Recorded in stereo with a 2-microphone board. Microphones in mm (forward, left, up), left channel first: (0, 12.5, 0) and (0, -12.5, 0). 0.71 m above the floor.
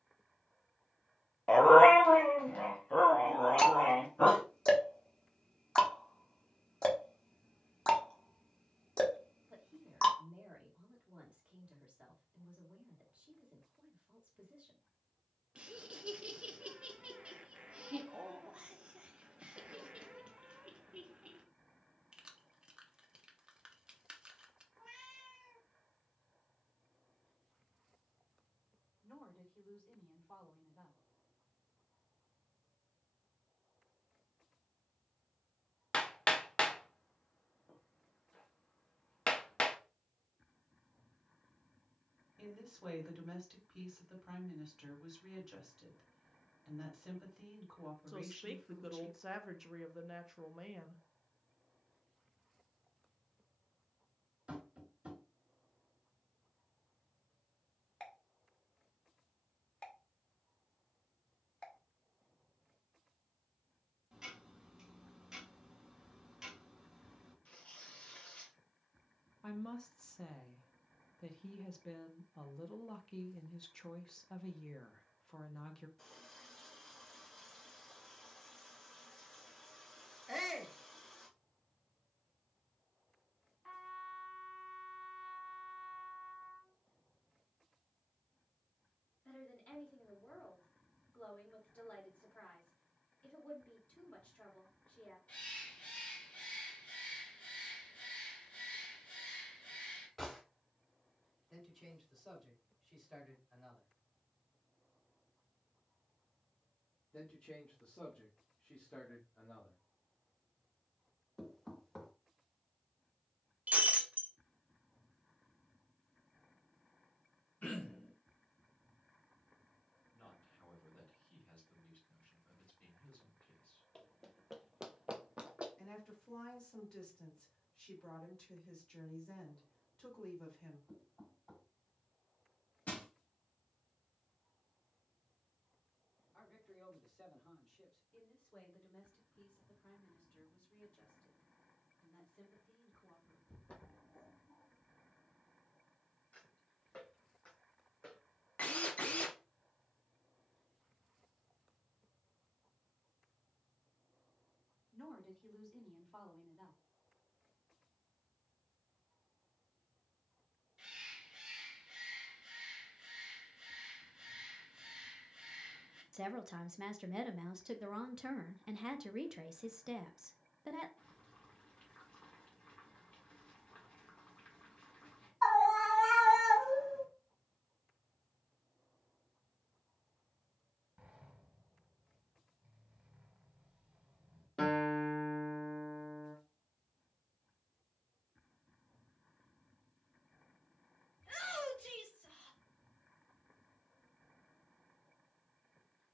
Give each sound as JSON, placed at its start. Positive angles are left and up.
{"t": 1.5, "sound": "a dog barking", "side_deg": 35, "distance_m": 0.6}
{"t": 3.6, "sound": "ticking", "side_deg": 35, "distance_m": 1.1}
{"t": 9.5, "sound": "a woman speaking", "side_deg": -50, "distance_m": 1.7}
{"t": 15.6, "sound": "laughter", "side_deg": -45, "distance_m": 0.6}
{"t": 22.1, "sound": "keys jangling", "side_deg": -35, "distance_m": 0.7}
{"t": 24.8, "sound": "a cat meowing", "side_deg": -25, "distance_m": 1.7}
{"t": 29.0, "sound": "a woman speaking", "side_deg": 70, "distance_m": 3.0}
{"t": 35.9, "sound": "hammering", "side_deg": 45, "distance_m": 0.6}
{"t": 42.4, "sound": "a woman speaking", "side_deg": -10, "distance_m": 2.0}
{"t": 48.1, "sound": "a woman speaking", "side_deg": -15, "distance_m": 0.5}
{"t": 54.5, "sound": "tapping", "side_deg": -50, "distance_m": 1.9}
{"t": 58.0, "sound": "a pop", "side_deg": 40, "distance_m": 0.8}
{"t": 64.1, "sound": "ticking", "side_deg": -20, "distance_m": 1.1}
{"t": 67.5, "sound": "tearing paper", "side_deg": 60, "distance_m": 1.3}
{"t": 69.4, "sound": "a woman speaking", "side_deg": 25, "distance_m": 0.7}
{"t": 76.0, "sound": "a running tap", "side_deg": 25, "distance_m": 2.5}
{"t": 80.3, "sound": "a shout", "side_deg": -5, "distance_m": 0.9}
{"t": 83.6, "sound": "a trumpet", "side_deg": 5, "distance_m": 1.5}
{"t": 89.2, "sound": "a woman speaking", "side_deg": 70, "distance_m": 2.0}
{"t": 95.3, "sound": "a bird", "side_deg": 75, "distance_m": 2.5}
{"t": 100.2, "sound": "a gunshot", "side_deg": 10, "distance_m": 3.0}
{"t": 101.5, "sound": "a man speaking", "side_deg": 10, "distance_m": 2.5}
{"t": 107.1, "sound": "a man speaking", "side_deg": 50, "distance_m": 1.3}
{"t": 111.4, "sound": "knocking", "side_deg": 15, "distance_m": 0.8}
{"t": 113.7, "sound": "breaking glass", "side_deg": -90, "distance_m": 0.7}
{"t": 117.6, "sound": "throat clearing", "side_deg": 80, "distance_m": 2.5}
{"t": 120.1, "sound": "a man speaking", "side_deg": 60, "distance_m": 3.0}
{"t": 124.0, "sound": "running footsteps", "side_deg": 25, "distance_m": 0.7}
{"t": 125.8, "sound": "a woman speaking", "side_deg": 40, "distance_m": 2.0}
{"t": 130.9, "sound": "knocking", "side_deg": 25, "distance_m": 3.0}
{"t": 132.9, "sound": "crushing", "side_deg": 75, "distance_m": 1.4}
{"t": 136.3, "sound": "a man speaking", "side_deg": 20, "distance_m": 2.5}
{"t": 138.1, "sound": "a woman speaking", "side_deg": 60, "distance_m": 2.5}
{"t": 143.5, "sound": "footsteps", "side_deg": 50, "distance_m": 2.0}
{"t": 148.6, "sound": "a drill", "side_deg": 70, "distance_m": 0.7}
{"t": 154.9, "sound": "a woman speaking", "side_deg": 15, "distance_m": 1.5}
{"t": 160.8, "sound": "a bird", "side_deg": -25, "distance_m": 1.0}
{"t": 166.1, "sound": "a woman speaking", "side_deg": -20, "distance_m": 0.5}
{"t": 171.0, "sound": "boiling", "side_deg": 60, "distance_m": 1.5}
{"t": 175.4, "sound": "a scream", "side_deg": -5, "distance_m": 1.4}
{"t": 181.0, "sound": "a sliding door", "side_deg": -60, "distance_m": 1.2}
{"t": 184.6, "sound": "a guitar", "side_deg": 20, "distance_m": 1.5}
{"t": 191.2, "sound": "a shout", "side_deg": 75, "distance_m": 3.0}